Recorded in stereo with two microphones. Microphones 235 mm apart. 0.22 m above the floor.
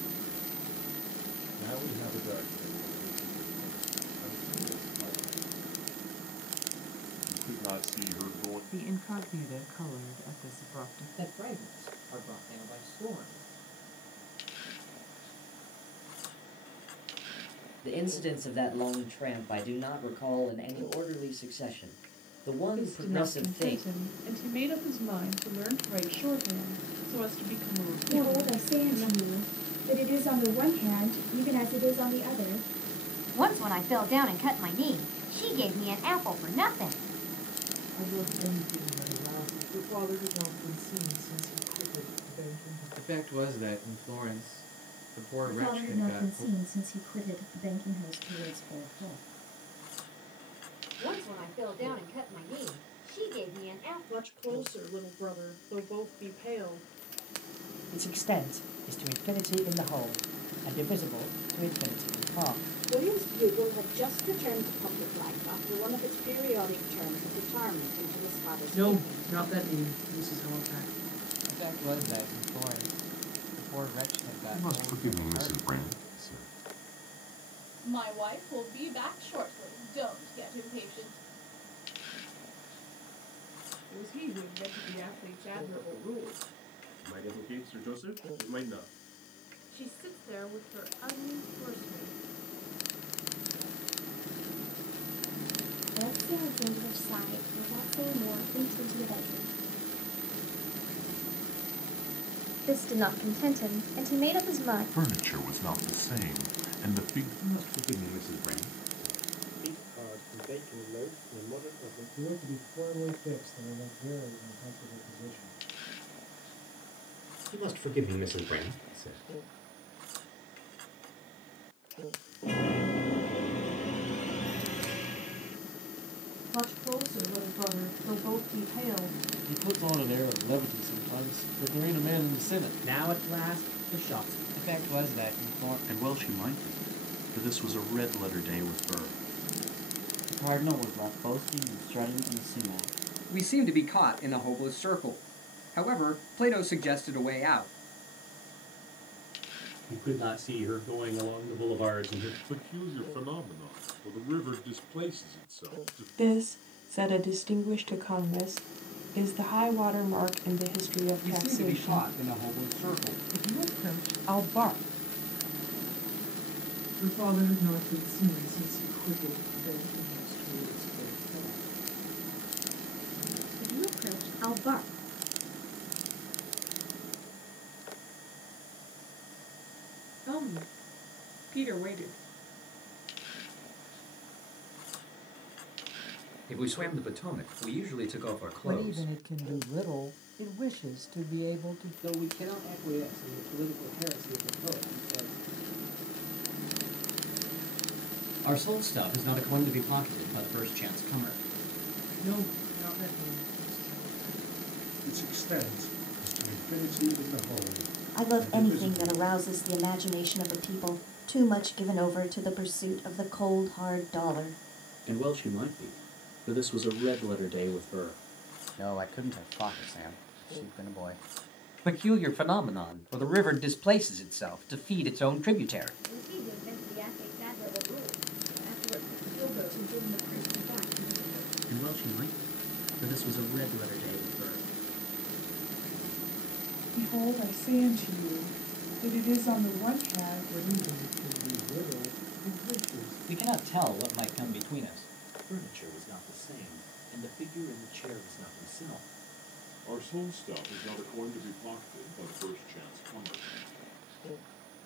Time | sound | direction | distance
1.6 | a man speaking | 20° right (ahead or behind) | 4 m
7.3 | a man speaking | 15° right (ahead or behind) | 1.6 m
8.7 | a woman speaking | centre (ahead or behind) | 2 m
11.2 | a man speaking | 30° right (ahead or behind) | 4.5 m
17.8 | a man speaking | 35° left (ahead or behind) | 1.7 m
22.8 | a woman speaking | 5° right (ahead or behind) | 4.5 m
28.1 | a woman speaking | 30° right (ahead or behind) | 4 m
33.4 | a woman speaking | 5° right (ahead or behind) | 1.9 m
37.9 | a woman speaking | 35° right (ahead or behind) | 3.5 m
39.7 | a woman speaking | 40° right (ahead or behind) | 5.5 m
43.0 | a man speaking | 35° right (ahead or behind) | 2.5 m
45.5 | a woman speaking | 55° right (ahead or behind) | 4.5 m
51.0 | a woman speaking | 40° right (ahead or behind) | 6 m
54.1 | a woman speaking | 35° right (ahead or behind) | 5.5 m
57.9 | a man speaking | 25° left (ahead or behind) | 1.2 m
62.9 | a woman speaking | 35° right (ahead or behind) | 5.5 m
68.7 | a woman speaking | centre (ahead or behind) | 3 m
71.5 | a man speaking | 20° right (ahead or behind) | 1.1 m
74.5 | a man speaking | 15° left (ahead or behind) | 1.7 m
77.8 | a woman speaking | 20° right (ahead or behind) | 5.5 m
83.9 | a woman speaking | 35° right (ahead or behind) | 5 m
87.0 | a man speaking | 65° right (ahead or behind) | 2.5 m
89.7 | a woman speaking | 10° left (ahead or behind) | 2.5 m
96.0 | a woman speaking | 20° right (ahead or behind) | 4 m
102.7 | a woman speaking | 10° right (ahead or behind) | 1.2 m
105.0 | a man speaking | 10° left (ahead or behind) | 1.3 m
107.4 | a man speaking | 40° left (ahead or behind) | 1.5 m
109.6 | a man speaking | 35° right (ahead or behind) | 5.5 m
112.2 | a man speaking | 5° right (ahead or behind) | 4.5 m
117.5 | a man speaking | 35° right (ahead or behind) | 3.5 m
122.4 | a chime | 30° left (ahead or behind) | 1.5 m
126.5 | a woman speaking | 15° right (ahead or behind) | 1.7 m
129.5 | a man speaking | 35° right (ahead or behind) | 1.6 m
132.8 | a man speaking | 15° right (ahead or behind) | 4 m
134.6 | a man speaking | 30° right (ahead or behind) | 1.3 m
135.9 | a man speaking | 5° right (ahead or behind) | 1.8 m
140.3 | a man speaking | 30° right (ahead or behind) | 1.5 m
143.3 | a man speaking | 45° left (ahead or behind) | 1.3 m
149.9 | a man speaking | 40° right (ahead or behind) | 5.5 m
152.5 | a man speaking | 25° right (ahead or behind) | 2 m
156.2 | a woman speaking | 30° right (ahead or behind) | 2.0 m
161.2 | a man speaking | 35° right (ahead or behind) | 6 m
163.3 | a woman speaking | 5° left (ahead or behind) | 1.3 m
167.0 | a woman speaking | 5° right (ahead or behind) | 3 m
173.6 | a woman speaking | 60° right (ahead or behind) | 3 m
180.3 | a woman speaking | 45° right (ahead or behind) | 3 m
186.5 | a man speaking | centre (ahead or behind) | 3 m
188.6 | a man speaking | 15° right (ahead or behind) | 1.2 m
192.0 | a man speaking | 20° right (ahead or behind) | 5.5 m
198.4 | a man speaking | 40° right (ahead or behind) | 2.5 m
202.2 | a woman speaking | centre (ahead or behind) | 5 m
205.1 | a man speaking | 25° right (ahead or behind) | 3.5 m
208.2 | a woman speaking | 20° left (ahead or behind) | 1.6 m
215.1 | a man speaking | 25° right (ahead or behind) | 3 m
218.8 | a man speaking | 20° left (ahead or behind) | 1.0 m
221.8 | a man speaking | 5° left (ahead or behind) | 1.3 m
226.1 | a woman speaking | 35° right (ahead or behind) | 5 m
229.2 | a woman speaking | 45° right (ahead or behind) | 5.5 m
231.7 | a man speaking | 60° right (ahead or behind) | 2 m
237.0 | a woman speaking | 35° left (ahead or behind) | 1.5 m
240.5 | a man speaking | 10° left (ahead or behind) | 2.5 m
243.3 | a man speaking | 30° right (ahead or behind) | 1.9 m
245.5 | a man speaking | 40° right (ahead or behind) | 5 m
249.8 | a man speaking | 35° right (ahead or behind) | 4.5 m